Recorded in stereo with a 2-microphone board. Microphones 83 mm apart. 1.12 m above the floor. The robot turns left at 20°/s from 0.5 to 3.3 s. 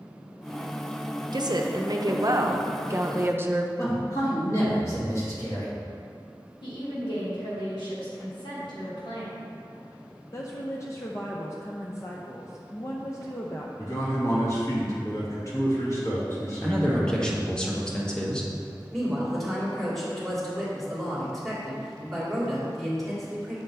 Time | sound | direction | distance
1.3 | a woman speaking | 110° right | 0.7 m
3.8 | a man speaking | 40° left (ahead or behind) | 2.5 m
6.6 | a woman speaking | 85° left | 3 m
10.3 | a woman speaking | 35° left (ahead or behind) | 0.6 m
13.8 | a man speaking | 40° left (ahead or behind) | 2.5 m
16.6 | a man speaking | 10° left (ahead or behind) | 1.2 m
18.9 | a woman speaking | centre (ahead or behind) | 3 m